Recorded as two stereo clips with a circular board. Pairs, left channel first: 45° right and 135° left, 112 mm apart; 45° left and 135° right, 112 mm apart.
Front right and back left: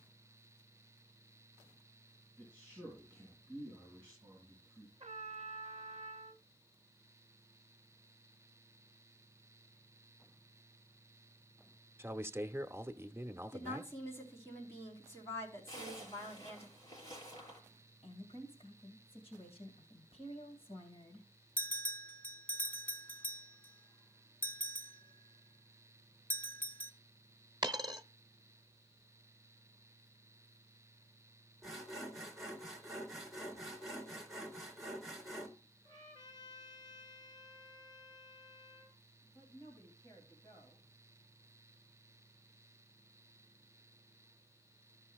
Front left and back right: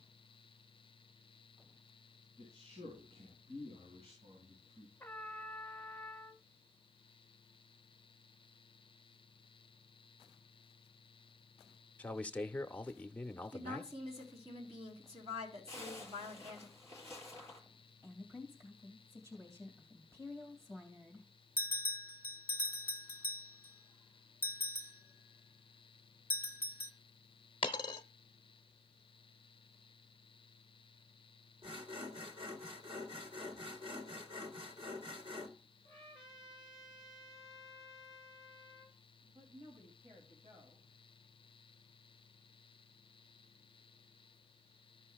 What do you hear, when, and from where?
2.4 s a man speaking: 155° right, 5 m
5.0 s a trumpet: 120° left, 0.6 m
12.0 s a man speaking: 105° left, 0.8 m
13.5 s a woman speaking: 110° right, 4 m
15.7 s a zipper: 100° right, 4 m
18.0 s a woman speaking: 70° right, 2.5 m
21.6 s a bell: 5° left, 1.2 m
27.6 s a dropped coin: 85° left, 0.6 m
31.6 s sawing: 135° right, 1.9 m
35.8 s a trumpet: 100° right, 4 m
39.2 s a woman speaking: 115° right, 2.5 m